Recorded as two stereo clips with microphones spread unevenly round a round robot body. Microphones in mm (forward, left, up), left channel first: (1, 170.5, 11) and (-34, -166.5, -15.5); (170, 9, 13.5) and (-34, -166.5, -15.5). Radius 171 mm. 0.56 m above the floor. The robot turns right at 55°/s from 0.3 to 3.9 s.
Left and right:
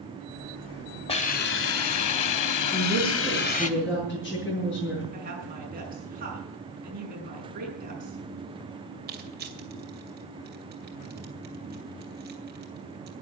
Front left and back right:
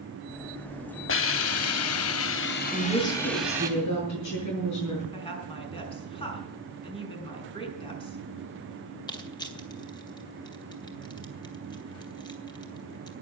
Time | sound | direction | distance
1.1 | a hiss | 10° left | 1.1 m
2.7 | a woman speaking | 40° right | 8 m
5.1 | a woman speaking | 30° right | 5.5 m
9.1 | crushing | 35° right | 2 m